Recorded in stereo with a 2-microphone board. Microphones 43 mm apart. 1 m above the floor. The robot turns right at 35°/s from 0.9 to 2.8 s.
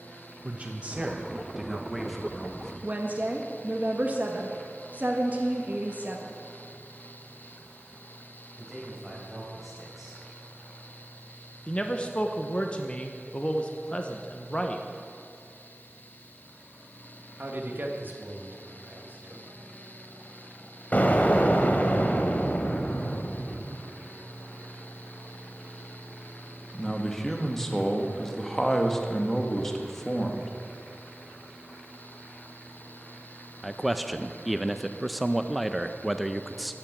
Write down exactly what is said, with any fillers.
When Sarah did not wait for the roll. Wednesday, November seventh, seventeen eighty-seven. The day of five walking sticks. You never spoke a word to me but what was pleasant and right. How did you get this wool? Now the human soul is the highest and noblest formed. I question, even if it were somewhat lighter, whether you could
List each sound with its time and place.
0.4 s a man speaking: 45° right, 1.0 m; by 2.7 s 20° left, 1.0 m
2.8 s a woman speaking: 40° right (ahead or behind), 1.5 m
8.6 s a man speaking: 5° right (ahead or behind), 5.5 m
11.7 s a man speaking: 30° left (ahead or behind), 0.9 m
17.4 s a man speaking: 50° right (ahead or behind), 1.7 m
20.9 s an explosion: 40° left (ahead or behind), 1.2 m
26.7 s a man speaking: 10° left (ahead or behind), 1.6 m
33.6 s a man speaking: centre (ahead or behind), 0.5 m